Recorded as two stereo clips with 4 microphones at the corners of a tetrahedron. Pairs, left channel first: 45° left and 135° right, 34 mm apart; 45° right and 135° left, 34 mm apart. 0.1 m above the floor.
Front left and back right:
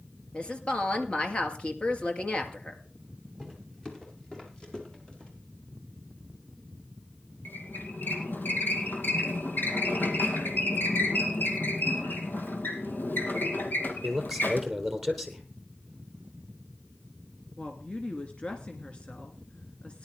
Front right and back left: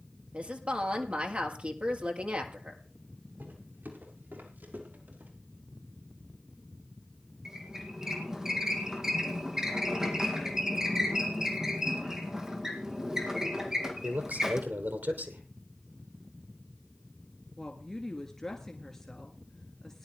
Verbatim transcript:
Missus Bond, my housekeeper, is looking after her. He looks a regular little gypsy. While Beauty was dressing herself,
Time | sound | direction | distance
0.3 | a woman speaking | 100° left | 2 m
3.4 | footsteps | 125° left | 5 m
7.5 | a squeak | 65° left | 2.5 m
14.0 | a man speaking | 135° left | 2.5 m
17.6 | a woman speaking | 20° left | 1.6 m